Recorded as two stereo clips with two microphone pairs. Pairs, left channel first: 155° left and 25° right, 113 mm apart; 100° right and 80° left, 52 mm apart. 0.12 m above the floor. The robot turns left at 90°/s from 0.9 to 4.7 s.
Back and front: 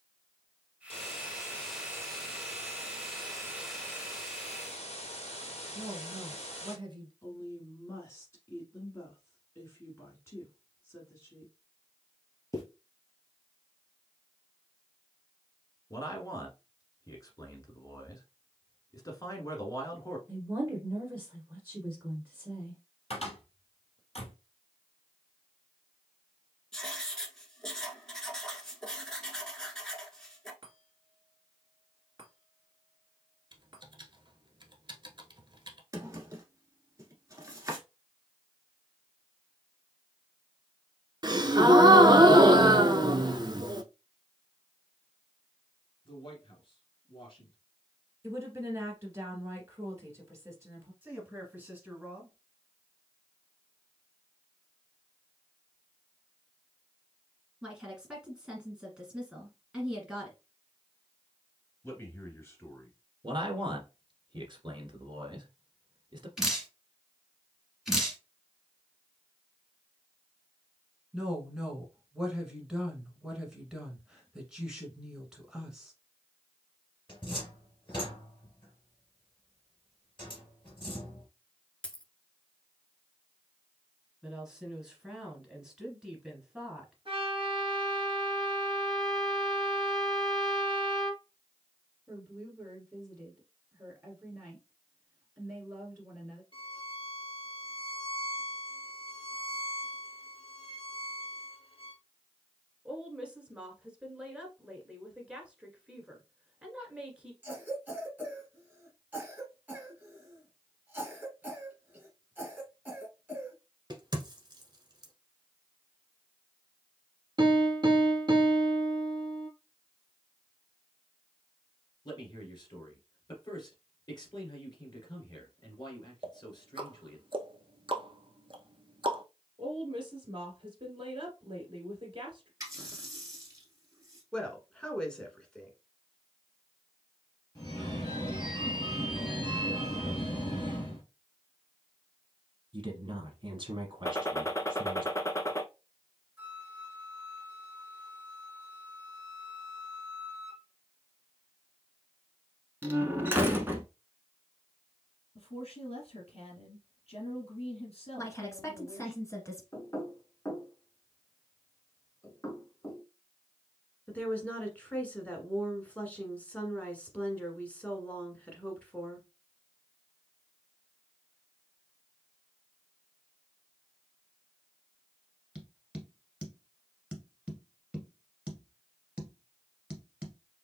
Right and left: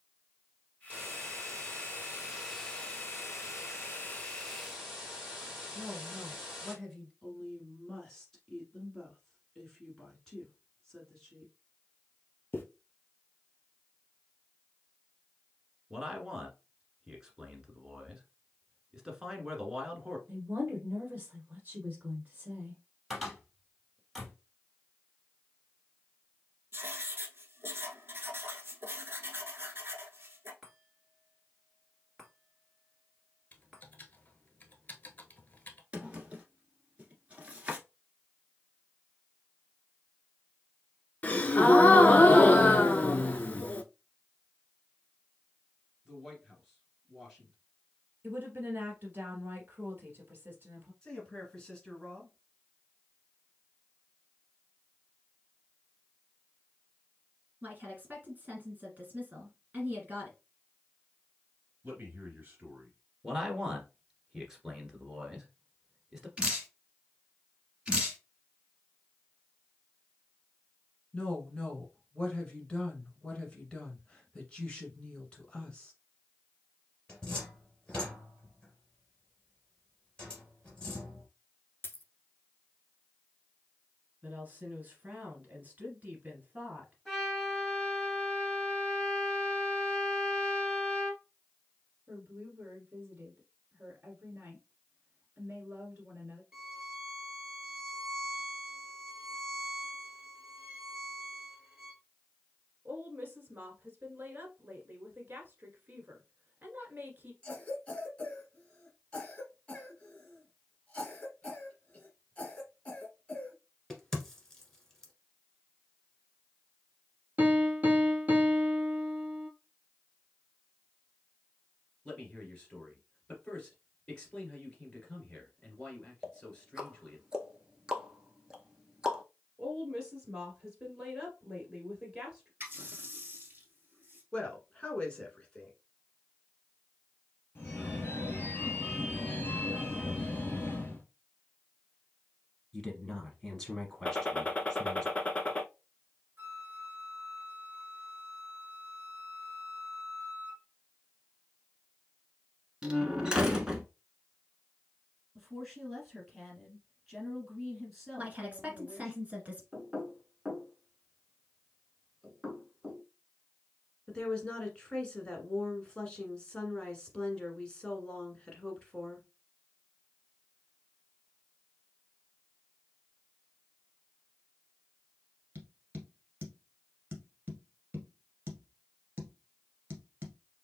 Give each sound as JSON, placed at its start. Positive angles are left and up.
{"t": 0.9, "sound": "a hiss", "azimuth_deg": 140, "distance_m": 1.2}
{"t": 5.8, "sound": "a woman speaking", "azimuth_deg": -10, "distance_m": 1.7}
{"t": 7.2, "sound": "a woman speaking", "azimuth_deg": -170, "distance_m": 1.2}
{"t": 12.5, "sound": "a zipper", "azimuth_deg": -145, "distance_m": 1.4}
{"t": 15.9, "sound": "a man speaking", "azimuth_deg": 145, "distance_m": 1.2}
{"t": 20.3, "sound": "a woman speaking", "azimuth_deg": 35, "distance_m": 1.6}
{"t": 23.1, "sound": "a cupboard door", "azimuth_deg": 170, "distance_m": 2.5}
{"t": 26.7, "sound": "writing", "azimuth_deg": 75, "distance_m": 0.9}
{"t": 30.6, "sound": "a chime", "azimuth_deg": -5, "distance_m": 2.0}
{"t": 33.5, "sound": "typing on a keyboard", "azimuth_deg": -50, "distance_m": 0.7}
{"t": 35.9, "sound": "a drawer", "azimuth_deg": 25, "distance_m": 1.2}
{"t": 41.2, "sound": "a gasp", "azimuth_deg": -50, "distance_m": 0.6}
{"t": 46.0, "sound": "a man speaking", "azimuth_deg": 175, "distance_m": 2.5}
{"t": 48.2, "sound": "a woman speaking", "azimuth_deg": 35, "distance_m": 2.5}
{"t": 51.0, "sound": "a man speaking", "azimuth_deg": -55, "distance_m": 1.7}
{"t": 57.6, "sound": "a woman speaking", "azimuth_deg": 55, "distance_m": 2.0}
{"t": 61.8, "sound": "a man speaking", "azimuth_deg": 100, "distance_m": 1.6}
{"t": 63.2, "sound": "a man speaking", "azimuth_deg": 5, "distance_m": 1.5}
{"t": 66.4, "sound": "dripping", "azimuth_deg": 55, "distance_m": 1.4}
{"t": 71.1, "sound": "a woman speaking", "azimuth_deg": -95, "distance_m": 1.3}
{"t": 77.1, "sound": "a cupboard door", "azimuth_deg": -175, "distance_m": 2.5}
{"t": 81.8, "sound": "a dropped coin", "azimuth_deg": -125, "distance_m": 0.7}
{"t": 84.2, "sound": "a woman speaking", "azimuth_deg": 55, "distance_m": 1.9}
{"t": 87.0, "sound": "a trumpet", "azimuth_deg": -10, "distance_m": 1.8}
{"t": 92.1, "sound": "a woman speaking", "azimuth_deg": 35, "distance_m": 1.5}
{"t": 96.5, "sound": "a violin", "azimuth_deg": 150, "distance_m": 1.1}
{"t": 102.8, "sound": "a woman speaking", "azimuth_deg": 55, "distance_m": 1.3}
{"t": 107.4, "sound": "a cough", "azimuth_deg": -75, "distance_m": 1.4}
{"t": 113.9, "sound": "a crack", "azimuth_deg": -25, "distance_m": 1.2}
{"t": 117.4, "sound": "a piano", "azimuth_deg": 25, "distance_m": 0.9}
{"t": 122.0, "sound": "a man speaking", "azimuth_deg": -165, "distance_m": 1.9}
{"t": 126.2, "sound": "ticking", "azimuth_deg": 5, "distance_m": 0.7}
{"t": 129.6, "sound": "a woman speaking", "azimuth_deg": 10, "distance_m": 2.0}
{"t": 132.6, "sound": "a running tap", "azimuth_deg": 35, "distance_m": 1.5}
{"t": 134.3, "sound": "a woman speaking", "azimuth_deg": -130, "distance_m": 1.2}
{"t": 137.6, "sound": "a phone ringing", "azimuth_deg": -150, "distance_m": 2.0}
{"t": 142.7, "sound": "a woman speaking", "azimuth_deg": -20, "distance_m": 1.6}
{"t": 144.1, "sound": "a gunshot", "azimuth_deg": -155, "distance_m": 0.6}
{"t": 146.4, "sound": "a flute", "azimuth_deg": 45, "distance_m": 1.5}
{"t": 152.8, "sound": "a door slam", "azimuth_deg": 25, "distance_m": 0.9}
{"t": 155.3, "sound": "a woman speaking", "azimuth_deg": 170, "distance_m": 3.0}
{"t": 158.2, "sound": "a woman speaking", "azimuth_deg": 115, "distance_m": 1.4}
{"t": 159.7, "sound": "knocking", "azimuth_deg": 135, "distance_m": 1.2}
{"t": 164.1, "sound": "a woman speaking", "azimuth_deg": -145, "distance_m": 1.3}
{"t": 175.6, "sound": "tapping", "azimuth_deg": 50, "distance_m": 1.5}